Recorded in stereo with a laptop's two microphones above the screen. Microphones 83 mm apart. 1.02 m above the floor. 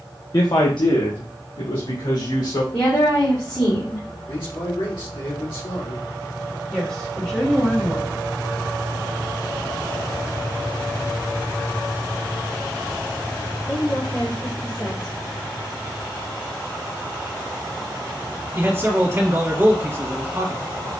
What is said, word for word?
If I did, it was because you so The other I have seen. Race by race, they have been slaughtered. Yes, a genuine love. Angels and fifty cents. He had several ten dollar gold pieces in his pocket.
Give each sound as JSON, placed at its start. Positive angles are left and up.
{"t": 0.3, "sound": "a man speaking", "side_deg": 50, "distance_m": 0.6}
{"t": 2.7, "sound": "a woman speaking", "side_deg": 55, "distance_m": 2.0}
{"t": 4.3, "sound": "a man speaking", "side_deg": 85, "distance_m": 2.0}
{"t": 6.7, "sound": "a woman speaking", "side_deg": 10, "distance_m": 1.2}
{"t": 13.7, "sound": "a woman speaking", "side_deg": 65, "distance_m": 2.5}
{"t": 18.6, "sound": "a man speaking", "side_deg": -30, "distance_m": 1.4}